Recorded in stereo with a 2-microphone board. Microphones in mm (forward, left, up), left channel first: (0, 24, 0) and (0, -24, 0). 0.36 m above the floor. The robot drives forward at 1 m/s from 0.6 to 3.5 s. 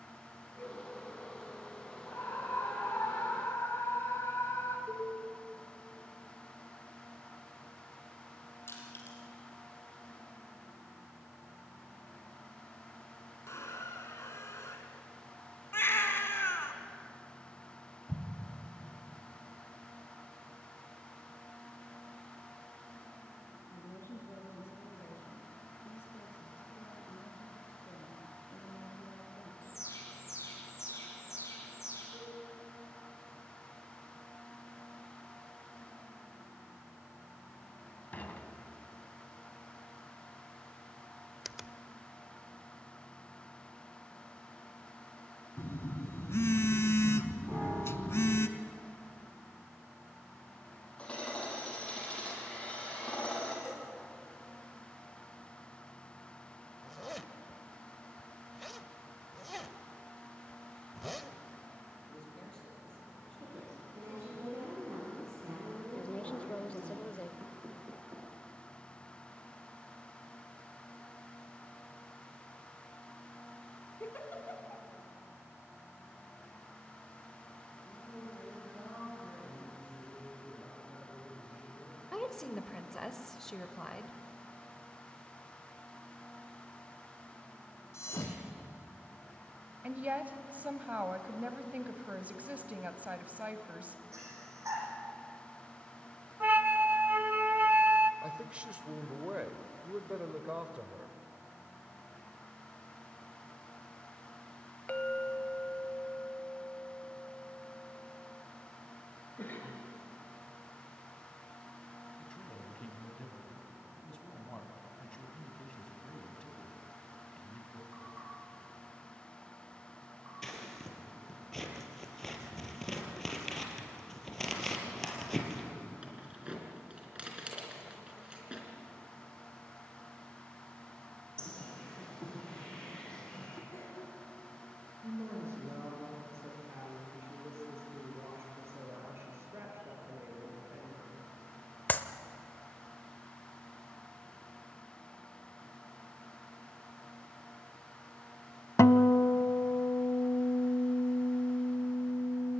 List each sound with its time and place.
0.6 s a cowbell: 35° left (ahead or behind), 2.5 m
2.1 s a scream: 50° left (ahead or behind), 2.5 m; by 4.8 s 60° left (ahead or behind), 2 m
4.9 s a cowbell: 55° right (ahead or behind), 7.5 m
8.7 s crushing: 55° left (ahead or behind), 4.5 m
13.5 s a squeak: 70° left (ahead or behind), 2 m
15.7 s a baby crying: 50° left (ahead or behind), 1.9 m
18.1 s an explosion: 15° right (ahead or behind), 3.5 m
23.7 s a woman speaking: 50° left (ahead or behind), 4.5 m
29.6 s an alarm: 75° left (ahead or behind), 8.5 m
32.1 s a cowbell: 65° right (ahead or behind), 2.5 m
38.1 s dishes clattering: 35° left (ahead or behind), 1.6 m
41.5 s a finger snap: 5° right (ahead or behind), 0.6 m
45.6 s a phone buzzing: 60° left (ahead or behind), 0.9 m
47.5 s a piano: 45° right (ahead or behind), 10 m
51.0 s hammering: 25° left (ahead or behind), 6.5 m
53.6 s a bell: 15° right (ahead or behind), 4.5 m
56.8 s a zipper: centre (ahead or behind), 1.1 m
62.1 s a man speaking: 15° left (ahead or behind), 8 m
63.4 s a woman speaking: 75° right (ahead or behind), 7 m
65.9 s a woman speaking: 25° left (ahead or behind), 0.9 m
67.4 s knocking: 45° right (ahead or behind), 3.5 m
74.0 s a giggle: 45° left (ahead or behind), 1.8 m
77.8 s singing: 30° right (ahead or behind), 8 m
82.1 s a woman speaking: 10° left (ahead or behind), 1.2 m
87.9 s a thud: 75° left (ahead or behind), 3.5 m
89.8 s a woman speaking: 35° right (ahead or behind), 1.6 m
94.1 s breathing: 90° right, 6 m
96.4 s a flute: 40° right (ahead or behind), 0.6 m
98.2 s a man speaking: 25° right (ahead or behind), 1.3 m
104.9 s a clink: 35° left (ahead or behind), 0.9 m
109.4 s a cough: 40° left (ahead or behind), 5 m
112.2 s a man speaking: 20° left (ahead or behind), 2.5 m
117.9 s knocking: 70° right (ahead or behind), 10 m
120.4 s scissors: 10° left (ahead or behind), 3.5 m
126.0 s keys jangling: 20° right (ahead or behind), 4 m
131.4 s a bird: 20° left (ahead or behind), 4 m
133.7 s a cough: 80° left, 6 m
135.0 s a woman speaking: 55° right (ahead or behind), 6.5 m
141.9 s a clap: 35° left (ahead or behind), 0.9 m
148.8 s a guitar: 80° left, 0.6 m